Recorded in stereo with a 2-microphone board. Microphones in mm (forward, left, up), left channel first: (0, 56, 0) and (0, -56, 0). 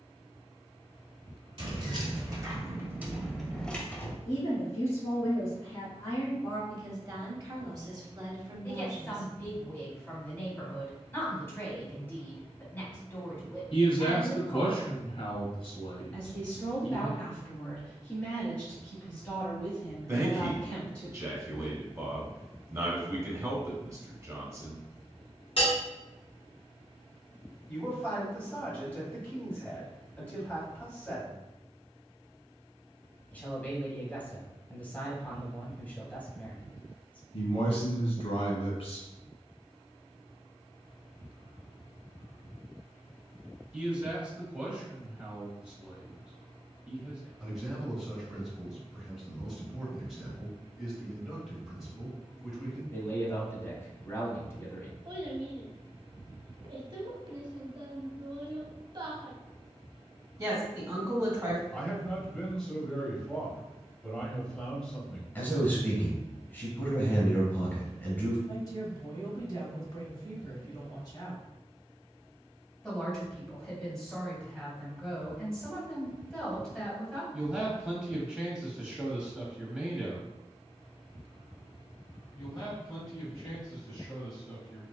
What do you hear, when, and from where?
1.6 s keys jangling: 45° right (ahead or behind), 1.3 m; by 4.2 s 25° left (ahead or behind), 0.9 m
4.2 s a woman speaking: 30° left (ahead or behind), 1.7 m
6.7 s a woman speaking: 35° right (ahead or behind), 1.1 m
8.6 s a woman speaking: 20° left (ahead or behind), 1.9 m
13.7 s a man speaking: 55° left (ahead or behind), 1.7 m
16.1 s a woman speaking: 15° left (ahead or behind), 1.4 m
20.1 s a man speaking: 25° right (ahead or behind), 1.1 m
25.6 s a bell: 55° left (ahead or behind), 1.7 m
27.7 s a man speaking: 15° left (ahead or behind), 1.8 m
33.3 s a man speaking: 10° left (ahead or behind), 1.2 m
37.3 s a man speaking: 60° left (ahead or behind), 1.8 m
43.7 s a man speaking: 10° right (ahead or behind), 1.1 m
47.4 s a man speaking: 5° right (ahead or behind), 1.6 m
52.9 s a man speaking: 20° left (ahead or behind), 1.3 m
55.0 s a child speaking: 45° right (ahead or behind), 1.1 m
60.4 s a woman speaking: 30° right (ahead or behind), 1.8 m
61.7 s a man speaking: 5° left (ahead or behind), 1.3 m
65.3 s a man speaking: 15° left (ahead or behind), 1.1 m
68.5 s a woman speaking: 35° left (ahead or behind), 2.0 m
72.8 s a woman speaking: 5° left (ahead or behind), 2.0 m
77.3 s a man speaking: 10° right (ahead or behind), 1.2 m
82.3 s a man speaking: 40° left (ahead or behind), 1.5 m